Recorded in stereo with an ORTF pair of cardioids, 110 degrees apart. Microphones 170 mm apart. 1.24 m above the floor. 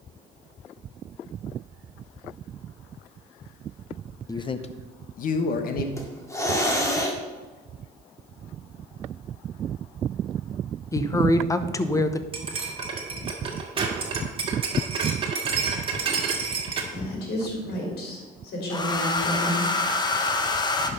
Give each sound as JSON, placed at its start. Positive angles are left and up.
{"t": 4.3, "sound": "a man speaking", "azimuth_deg": 20, "distance_m": 0.6}
{"t": 6.0, "sound": "a hiss", "azimuth_deg": 20, "distance_m": 1.9}
{"t": 10.9, "sound": "a woman speaking", "azimuth_deg": 20, "distance_m": 0.8}
{"t": 12.3, "sound": "cutlery clinking", "azimuth_deg": -35, "distance_m": 2.0}
{"t": 16.9, "sound": "a woman speaking", "azimuth_deg": 70, "distance_m": 3.5}
{"t": 18.7, "sound": "a hair dryer", "azimuth_deg": 25, "distance_m": 1.0}